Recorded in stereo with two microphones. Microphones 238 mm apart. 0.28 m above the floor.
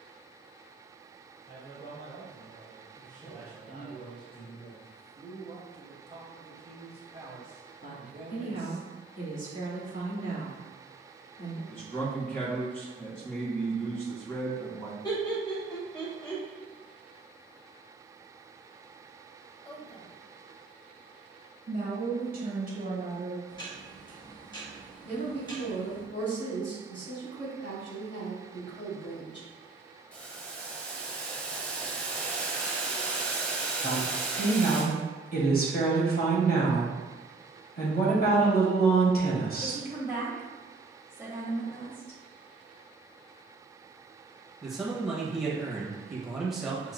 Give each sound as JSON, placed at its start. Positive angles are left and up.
{"t": 1.5, "sound": "a man speaking", "side_deg": 45, "distance_m": 1.8}
{"t": 3.0, "sound": "a man speaking", "side_deg": 20, "distance_m": 0.9}
{"t": 4.8, "sound": "a man speaking", "side_deg": -25, "distance_m": 1.0}
{"t": 7.8, "sound": "a woman speaking", "side_deg": 60, "distance_m": 1.9}
{"t": 11.7, "sound": "a man speaking", "side_deg": 10, "distance_m": 1.5}
{"t": 15.0, "sound": "laughter", "side_deg": 20, "distance_m": 1.0}
{"t": 19.6, "sound": "a woman speaking", "side_deg": 25, "distance_m": 1.0}
{"t": 21.7, "sound": "a woman speaking", "side_deg": -35, "distance_m": 1.4}
{"t": 23.5, "sound": "ticking", "side_deg": 20, "distance_m": 1.0}
{"t": 25.1, "sound": "a woman speaking", "side_deg": 50, "distance_m": 1.4}
{"t": 30.1, "sound": "boiling", "side_deg": 5, "distance_m": 1.2}
{"t": 33.8, "sound": "a woman speaking", "side_deg": 40, "distance_m": 1.4}
{"t": 39.6, "sound": "a woman speaking", "side_deg": -10, "distance_m": 1.6}
{"t": 44.6, "sound": "a man speaking", "side_deg": 0, "distance_m": 1.1}